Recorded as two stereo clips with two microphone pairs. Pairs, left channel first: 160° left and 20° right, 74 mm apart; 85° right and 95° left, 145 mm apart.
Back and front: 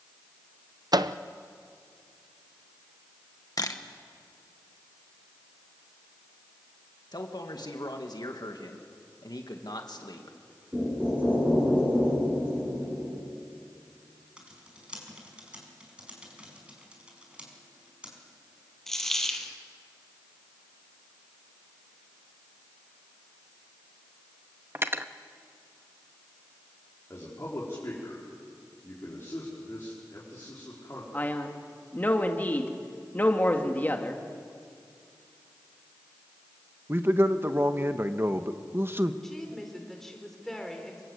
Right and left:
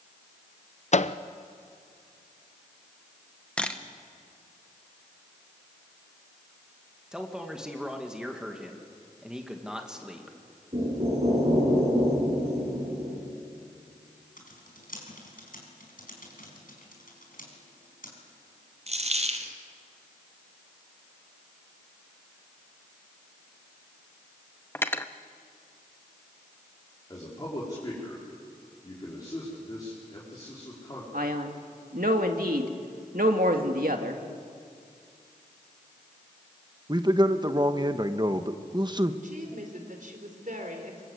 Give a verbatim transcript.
Telephone receiver on his ear hurt him, and he could not sleep. As a public speaker, you can assist this emphasis of content. I, uh, no indeed. No more than the other. We've begun at the wrong end, I know, but we'll soon... She admitted that she was very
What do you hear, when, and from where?
0.9 s a microwave: 50° right, 0.7 m
3.6 s a camera shutter: 170° right, 1.3 m
7.1 s a man speaking: straight behind, 2 m
10.7 s knocking: 50° left, 10 m
14.4 s typing on a keyboard: 95° right, 5 m
18.9 s a dropped coin: 75° left, 2.5 m
24.8 s cutlery clinking: 30° right, 0.8 m
27.1 s a man speaking: 150° right, 4.5 m
31.1 s a man speaking: 90° left, 2 m
36.9 s a man speaking: 35° left, 1.1 m
39.2 s a woman speaking: 70° left, 4 m